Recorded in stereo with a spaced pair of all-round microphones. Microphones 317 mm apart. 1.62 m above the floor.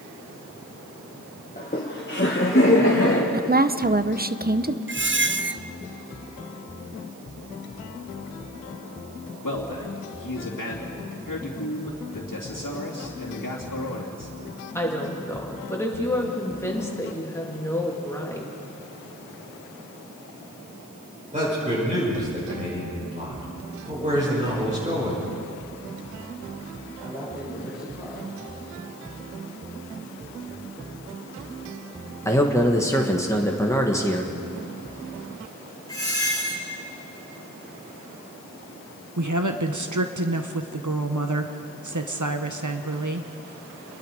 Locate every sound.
1.6 s laughter: 25° left (ahead or behind), 1.5 m; by 3.2 s 45° left (ahead or behind), 2 m
3.3 s a woman speaking: 30° right (ahead or behind), 0.7 m
4.9 s a squeak: 40° right (ahead or behind), 0.6 m
9.4 s a man speaking: 80° left, 2.5 m
14.8 s a woman speaking: 10° left (ahead or behind), 3 m
21.3 s a man speaking: 20° right (ahead or behind), 6.5 m
27.0 s a man speaking: 5° right (ahead or behind), 8.5 m
32.2 s a man speaking: 10° left (ahead or behind), 1.6 m
35.9 s a squeak: 10° left (ahead or behind), 4 m
39.2 s a woman speaking: 65° right (ahead or behind), 1.0 m